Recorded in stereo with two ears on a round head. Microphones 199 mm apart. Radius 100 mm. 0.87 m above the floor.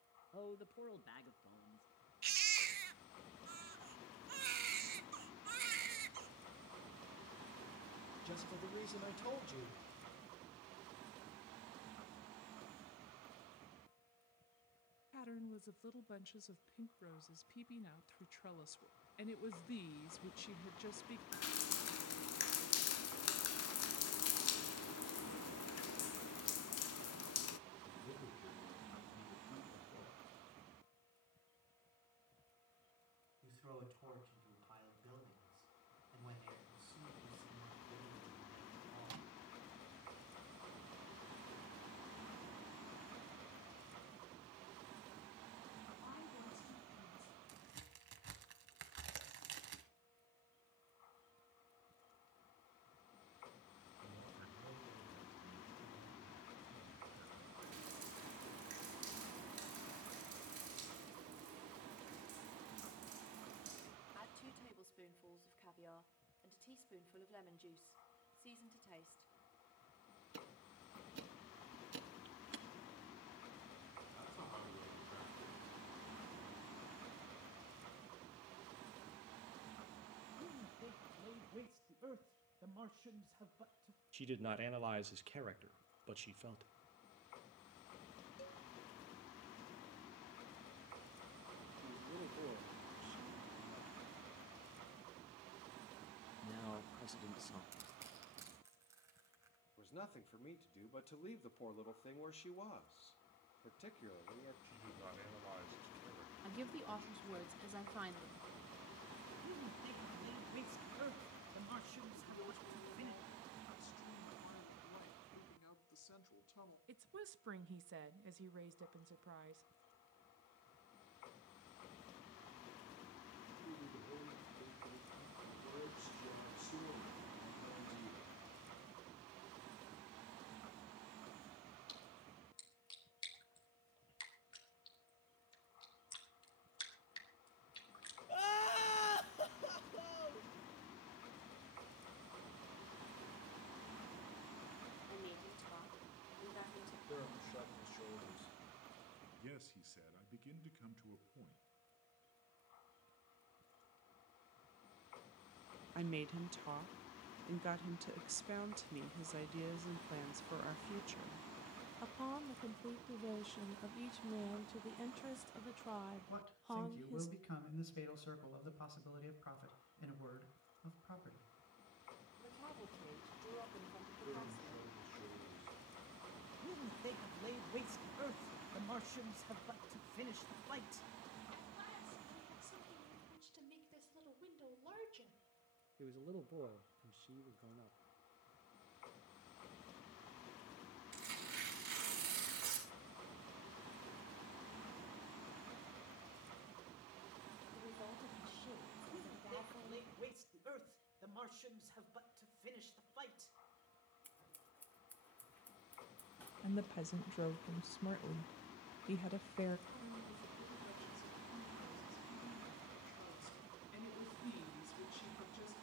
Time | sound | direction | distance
0.3 | a man speaking | 20° left (ahead or behind) | 0.5 m
2.2 | a baby crying | 45° right (ahead or behind) | 0.7 m
8.2 | a man speaking | 25° left (ahead or behind) | 3 m
15.1 | a woman speaking | 45° left (ahead or behind) | 0.5 m
21.3 | dripping | 75° left (ahead or behind) | 0.8 m
27.8 | a man speaking | 65° left (ahead or behind) | 6 m
33.4 | a man speaking | 20° right (ahead or behind) | 7.5 m
39.0 | a microwave | 75° right (ahead or behind) | 1.0 m
46.0 | a woman speaking | 65° left (ahead or behind) | 2.5 m
47.5 | a crack | 55° right (ahead or behind) | 1.8 m
54.0 | a man speaking | 55° right (ahead or behind) | 4.5 m
57.6 | dripping | 35° right (ahead or behind) | 8.5 m
64.2 | a woman speaking | 10° left (ahead or behind) | 1.9 m
70.3 | ticking | 55° right (ahead or behind) | 1.6 m
74.1 | a man speaking | 15° left (ahead or behind) | 7.5 m
80.4 | a man speaking | 20° right (ahead or behind) | 1.4 m
84.1 | a man speaking | 30° right (ahead or behind) | 0.9 m
88.4 | a cowbell | 45° left (ahead or behind) | 0.8 m
91.8 | a man speaking | 35° right (ahead or behind) | 1.6 m
96.4 | a man speaking | centre (ahead or behind) | 0.7 m
97.7 | crushing | 15° right (ahead or behind) | 3.5 m
99.8 | a man speaking | 30° left (ahead or behind) | 1.5 m
104.6 | a man speaking | 10° right (ahead or behind) | 2.5 m
106.4 | a woman speaking | 5° right (ahead or behind) | 2.0 m
109.4 | a man speaking | 65° right (ahead or behind) | 1.8 m
112.1 | a woman speaking | 75° left (ahead or behind) | 1.5 m
116.9 | a woman speaking | 55° right (ahead or behind) | 0.9 m
123.6 | a man speaking | 20° left (ahead or behind) | 1.7 m
125.4 | a man speaking | 80° left | 5.5 m
131.9 | a splash | 20° left (ahead or behind) | 2.5 m
138.3 | crying | 30° left (ahead or behind) | 0.9 m
145.1 | a woman speaking | 20° left (ahead or behind) | 2 m
147.1 | a man speaking | 20° left (ahead or behind) | 3.5 m
149.4 | a man speaking | 60° right (ahead or behind) | 1.5 m
155.9 | a woman speaking | 30° right (ahead or behind) | 0.5 m
162.0 | a woman speaking | centre (ahead or behind) | 0.9 m
166.3 | a man speaking | 80° left | 4 m
172.4 | a woman speaking | 20° left (ahead or behind) | 2.5 m
174.2 | a man speaking | 5° left (ahead or behind) | 9.5 m
176.6 | a man speaking | 15° right (ahead or behind) | 1.2 m
181.5 | a man speaking | 25° right (ahead or behind) | 3.5 m
186.0 | a man speaking | 35° right (ahead or behind) | 0.7 m
191.1 | tearing paper | 45° right (ahead or behind) | 5 m
197.7 | a woman speaking | 20° right (ahead or behind) | 5 m
199.1 | a man speaking | 20° right (ahead or behind) | 3.5 m
204.2 | scissors | 10° left (ahead or behind) | 1.6 m
206.6 | a woman speaking | 30° left (ahead or behind) | 0.5 m
209.9 | a woman speaking | 45° left (ahead or behind) | 8.5 m